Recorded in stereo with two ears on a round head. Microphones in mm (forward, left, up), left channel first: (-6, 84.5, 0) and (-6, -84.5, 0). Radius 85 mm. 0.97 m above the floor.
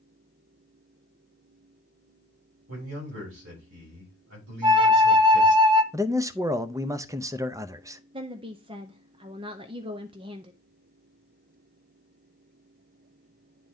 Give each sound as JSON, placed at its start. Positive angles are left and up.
{"t": 2.7, "sound": "a man speaking", "side_deg": -75, "distance_m": 6.0}
{"t": 4.6, "sound": "a flute", "side_deg": -25, "distance_m": 0.7}
{"t": 5.9, "sound": "a man speaking", "side_deg": -15, "distance_m": 0.6}
{"t": 8.1, "sound": "a woman speaking", "side_deg": -25, "distance_m": 0.5}